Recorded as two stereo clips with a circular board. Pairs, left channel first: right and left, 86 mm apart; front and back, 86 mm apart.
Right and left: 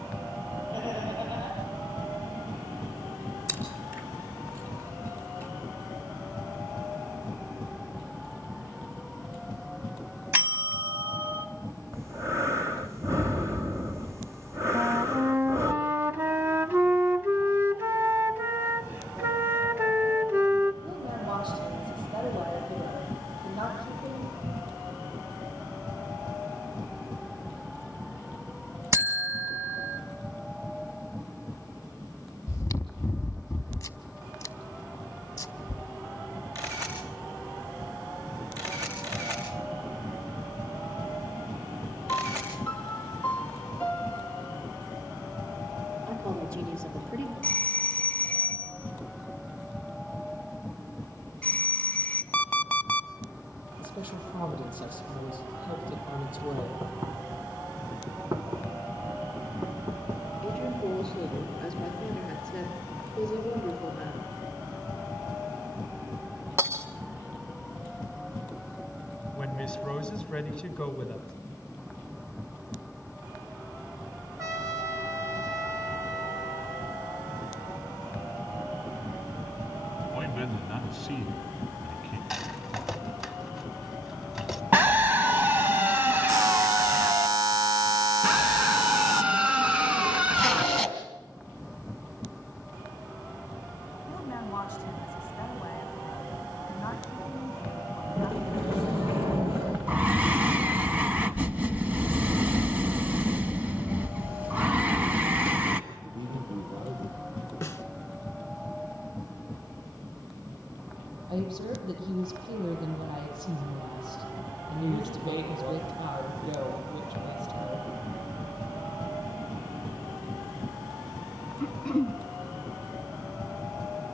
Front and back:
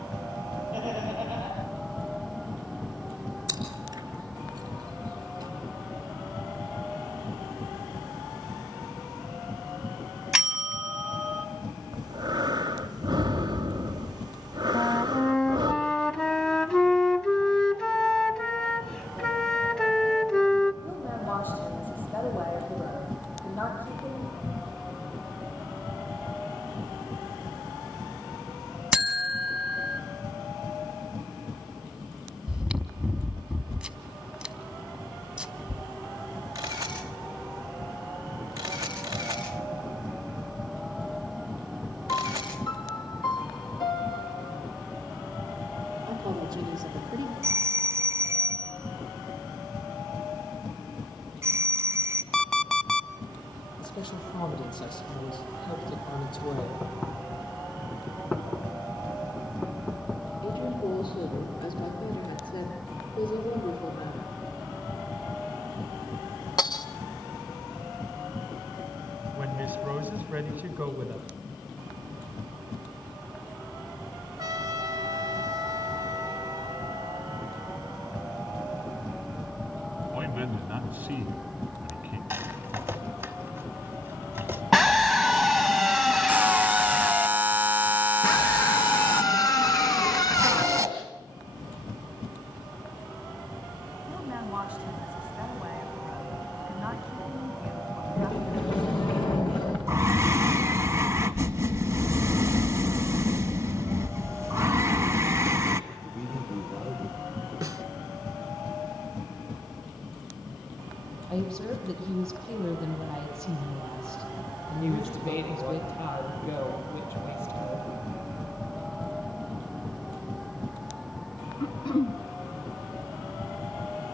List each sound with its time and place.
0.7 s laughter: 110° left, 7.5 m
3.5 s chewing: 140° left, 3.5 m
10.3 s a bell: 110° left, 0.7 m
11.9 s breathing: 145° left, 2 m
14.7 s a flute: 75° left, 0.6 m
20.8 s a woman speaking: 65° left, 8 m
24.4 s a cupboard door: 35° left, 2.5 m
28.9 s a buzzer: 105° left, 1.0 m
32.5 s chewing: 105° right, 0.6 m
36.5 s a camera shutter: 130° left, 6.5 m
42.1 s a piano: 15° right, 1.2 m
46.1 s a woman speaking: 140° left, 5 m
47.4 s a doorbell: 160° right, 1.8 m
52.3 s an alarm clock: 70° right, 0.5 m
53.8 s a man speaking: 20° left, 6 m
56.6 s knocking: 70° left, 2 m
60.4 s a woman speaking: 10° right, 4 m
66.6 s breaking glass: 35° left, 1.4 m
69.3 s a woman speaking: 150° right, 1.4 m
74.4 s a trumpet: 135° left, 2.5 m
80.1 s a man speaking: 170° left, 1.5 m
82.3 s a rattle: 170° left, 1.1 m
84.7 s a scream: 95° left, 1.0 m
86.3 s a buzzer: 115° left, 0.5 m
88.2 s a scream: 15° left, 1.9 m
90.3 s a zipper: 175° right, 1.8 m
94.1 s a woman speaking: 120° right, 1.3 m
98.2 s a sliding door: 30° left, 5 m
99.9 s breathing: 150° left, 0.9 m
105.9 s a man speaking: 85° left, 5 m
107.6 s a snare drum: 145° right, 0.7 m
111.3 s a woman speaking: 80° left, 6 m
114.8 s a man speaking: 60° left, 5 m
121.6 s throat clearing: 10° right, 1.5 m